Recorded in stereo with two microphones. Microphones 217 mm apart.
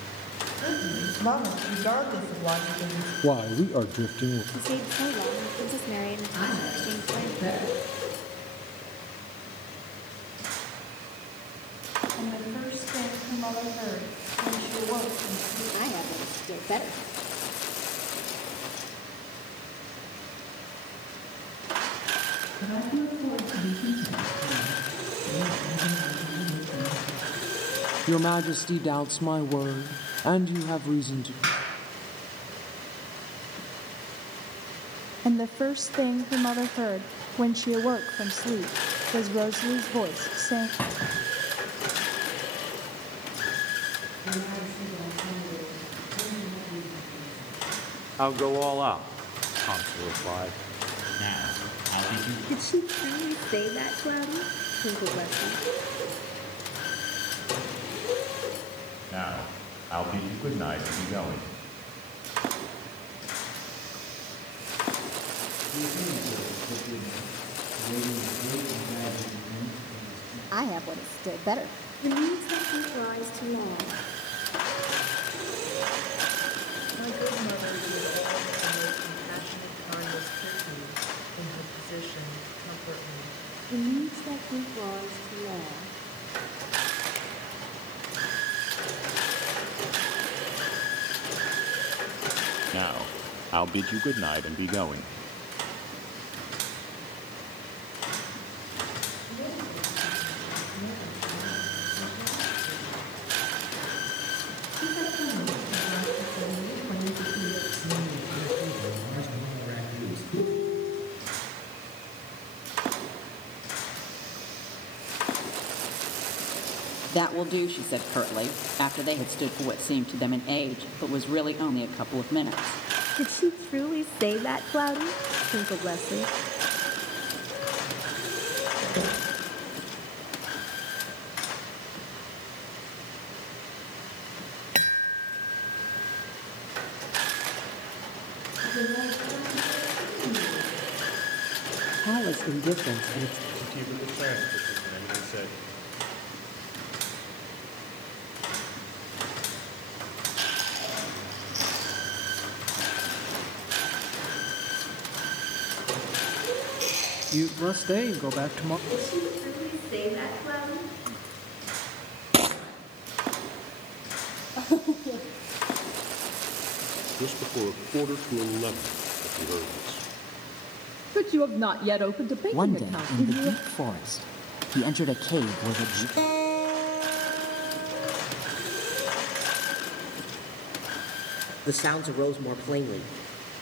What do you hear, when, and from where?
0.6 s a woman speaking: 40° left (ahead or behind), 5 m; by 3.1 s 30° left (ahead or behind), 3 m
3.2 s a man speaking: 30° left (ahead or behind), 0.7 m
4.5 s a woman speaking: 35° left (ahead or behind), 1.2 m
6.3 s a woman speaking: 75° left (ahead or behind), 6.5 m
12.2 s a woman speaking: 10° left (ahead or behind), 5 m
15.7 s a woman speaking: 35° left (ahead or behind), 1.8 m
22.6 s a woman speaking: 75° left (ahead or behind), 5.5 m
28.1 s a woman speaking: 20° left (ahead or behind), 0.7 m
31.4 s a clap: 60° right (ahead or behind), 5.5 m
35.2 s a woman speaking: 15° right (ahead or behind), 0.6 m
40.8 s a squeak: 10° left (ahead or behind), 0.7 m
44.2 s a woman speaking: 15° left (ahead or behind), 9.5 m
48.2 s a man speaking: 10° right (ahead or behind), 1.2 m
51.2 s a man speaking: 40° left (ahead or behind), 4.5 m
52.5 s a woman speaking: 45° left (ahead or behind), 1.1 m
59.1 s a man speaking: centre (ahead or behind), 4 m
65.7 s a man speaking: 55° left (ahead or behind), 8.5 m
70.5 s a woman speaking: 15° right (ahead or behind), 0.8 m
72.0 s a woman speaking: 55° left (ahead or behind), 1.8 m
77.0 s a woman speaking: 70° left (ahead or behind), 2 m
83.7 s a woman speaking: 15° right (ahead or behind), 1.3 m
87.2 s a finger snap: 30° left (ahead or behind), 3 m
92.7 s a man speaking: 25° right (ahead or behind), 0.6 m
99.3 s a woman speaking: 70° left (ahead or behind), 3 m
104.8 s a woman speaking: 45° left (ahead or behind), 5.5 m
107.7 s a man speaking: 50° right (ahead or behind), 7 m
110.3 s a piano: 65° left (ahead or behind), 1.5 m
117.1 s a woman speaking: 20° left (ahead or behind), 1.1 m
123.2 s a woman speaking: 10° left (ahead or behind), 0.6 m
128.8 s a door slam: 60° left (ahead or behind), 8.5 m
134.8 s a chime: 30° right (ahead or behind), 0.9 m
138.6 s a woman speaking: 65° left (ahead or behind), 8.5 m
142.0 s a man speaking: 20° left (ahead or behind), 1.0 m
143.5 s a man speaking: 50° left (ahead or behind), 2.5 m
150.4 s chewing: 30° right (ahead or behind), 6 m
157.3 s a man speaking: 5° right (ahead or behind), 0.8 m
158.9 s a woman speaking: 85° left, 7.5 m
161.1 s crushing: 25° right (ahead or behind), 1.3 m
164.6 s laughter: 25° left (ahead or behind), 1.0 m
167.2 s a man speaking: 25° right (ahead or behind), 1.0 m
171.2 s a woman speaking: 15° right (ahead or behind), 0.9 m
172.5 s a man speaking: 20° left (ahead or behind), 0.6 m
176.2 s a guitar: 50° left (ahead or behind), 4.5 m
181.7 s a man speaking: 55° left (ahead or behind), 1.4 m